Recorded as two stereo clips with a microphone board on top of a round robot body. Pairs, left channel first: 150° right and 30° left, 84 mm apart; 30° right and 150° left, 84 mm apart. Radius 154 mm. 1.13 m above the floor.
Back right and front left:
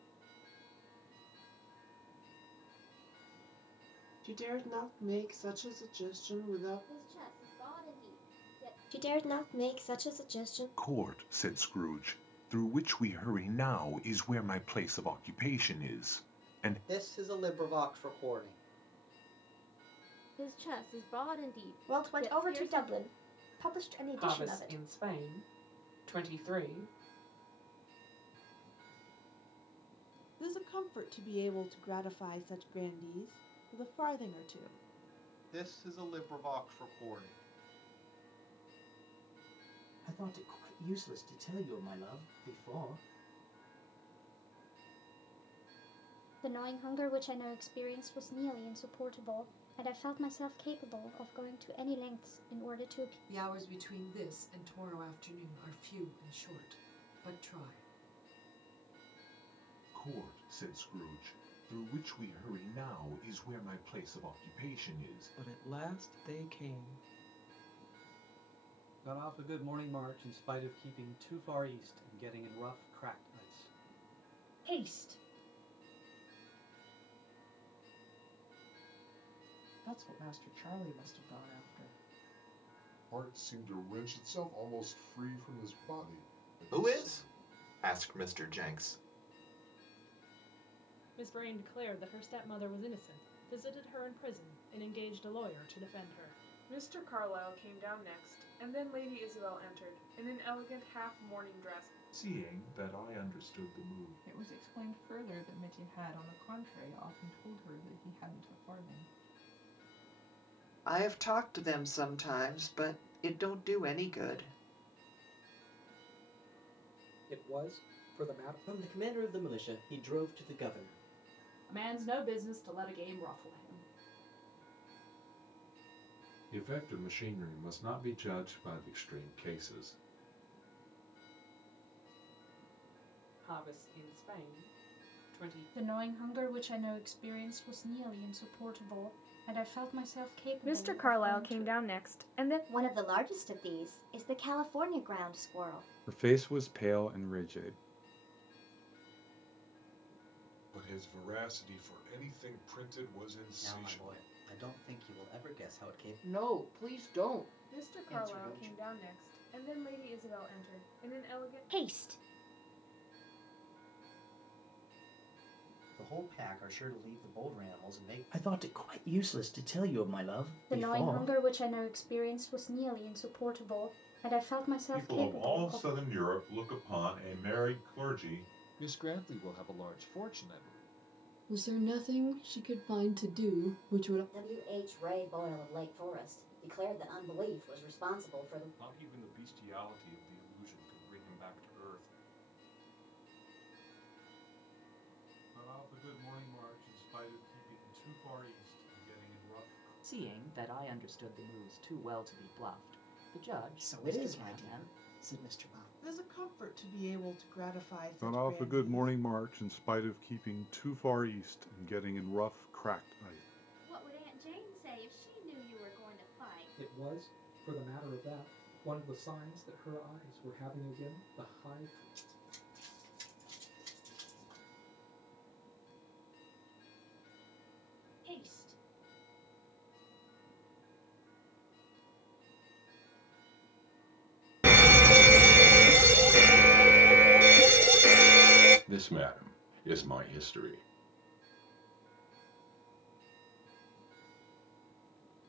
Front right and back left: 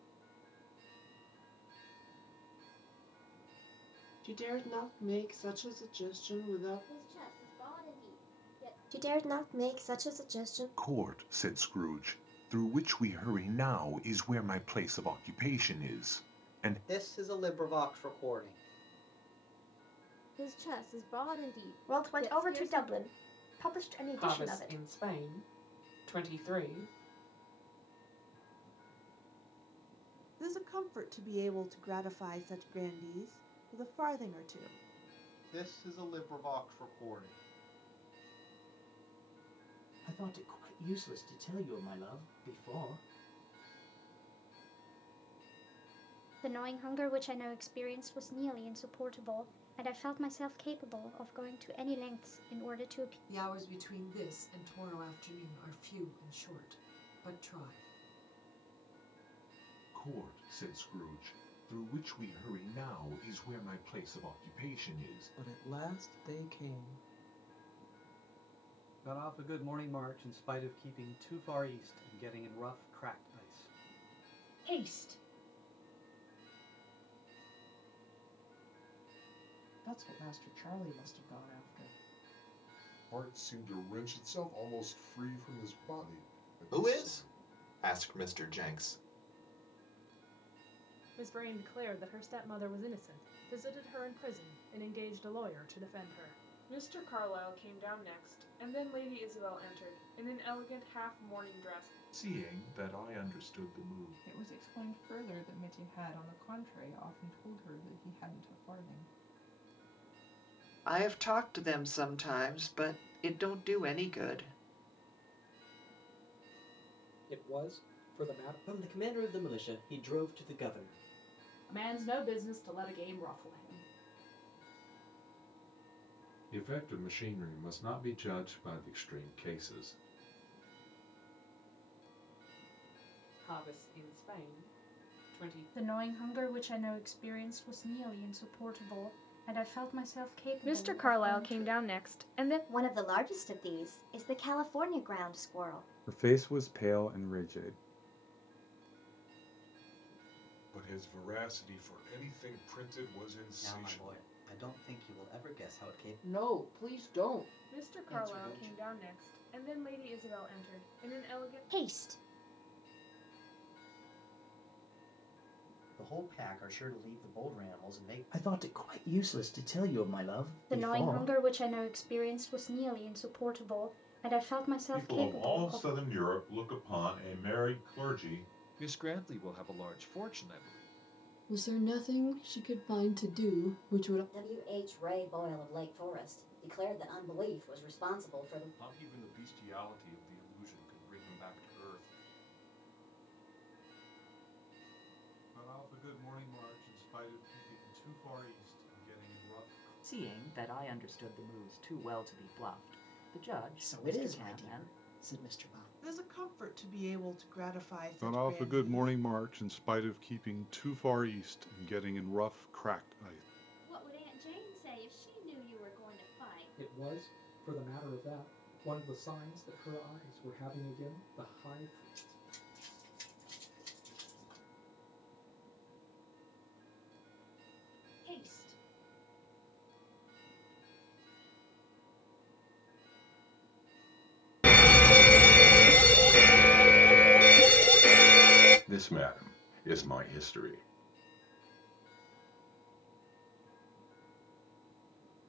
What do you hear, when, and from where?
4.2 s a woman speaking: 10° right, 2.5 m
6.9 s a woman speaking: 20° right, 3.5 m
8.9 s a woman speaking: 155° right, 0.7 m
10.8 s a man speaking: 175° left, 0.7 m
16.9 s a man speaking: 15° left, 1.8 m
20.4 s a woman speaking: 80° right, 1.1 m
21.9 s a woman speaking: 35° left, 1.5 m
24.2 s a woman speaking: 5° left, 3.5 m
30.4 s a woman speaking: 160° right, 0.5 m
35.5 s a man speaking: 60° right, 1.7 m
40.0 s a man speaking: 10° right, 4.5 m
46.4 s a woman speaking: 115° right, 0.6 m
53.3 s a woman speaking: 10° left, 3 m
59.9 s a man speaking: 10° right, 4.5 m
65.4 s a woman speaking: 70° right, 0.9 m
69.0 s a man speaking: 30° left, 0.6 m
74.7 s a woman speaking: straight ahead, 3.5 m
79.8 s a woman speaking: straight ahead, 4.5 m
83.1 s a man speaking: 20° left, 3 m
86.7 s a man speaking: 35° right, 1.9 m
91.2 s a woman speaking: 155° right, 0.7 m
96.7 s a woman speaking: 20° right, 3.5 m
102.1 s a man speaking: 120° right, 1.5 m
104.2 s a woman speaking: 10° left, 5 m
110.9 s a woman speaking: 105° right, 1.3 m
117.3 s a man speaking: 35° right, 1.6 m
118.7 s a man speaking: 5° right, 4 m
121.7 s a woman speaking: 5° right, 1.2 m
126.5 s a man speaking: 10° right, 4.5 m
133.4 s a woman speaking: 10° right, 4 m
135.8 s a woman speaking: 25° left, 1.8 m
140.7 s a woman speaking: 100° right, 0.8 m
142.7 s a woman speaking: 10° left, 1.1 m
146.1 s a man speaking: 65° right, 0.5 m
150.7 s a man speaking: 10° left, 2 m
153.6 s a man speaking: 15° left, 2.5 m
156.2 s a woman speaking: 40° right, 1.6 m
157.7 s a woman speaking: 105° right, 1.0 m
161.7 s a woman speaking: 105° left, 0.7 m
166.0 s a man speaking: 5° left, 3.5 m
168.3 s a man speaking: 60° right, 1.0 m
170.7 s a woman speaking: 125° right, 1.3 m
174.9 s a man speaking: 5° right, 2.5 m
178.8 s a man speaking: 115° right, 0.6 m
181.5 s a woman speaking: 5° left, 1.0 m
184.3 s a woman speaking: 20° right, 2.5 m
188.8 s a man speaking: 15° left, 2.5 m
195.5 s a man speaking: 10° left, 3.5 m
200.0 s a man speaking: 40° left, 1.4 m
203.8 s a man speaking: 15° right, 1.8 m
206.0 s a woman speaking: 120° right, 1.6 m
208.2 s a man speaking: 125° right, 0.5 m
213.8 s a woman speaking: 35° right, 2.5 m
216.8 s a man speaking: 15° left, 3 m
222.2 s running footsteps: 20° left, 2.5 m; by 224.6 s 15° right, 5 m
228.2 s a woman speaking: 10° left, 3 m
234.6 s a fire alarm: 20° left, 0.9 m
238.9 s a man speaking: 25° left, 0.9 m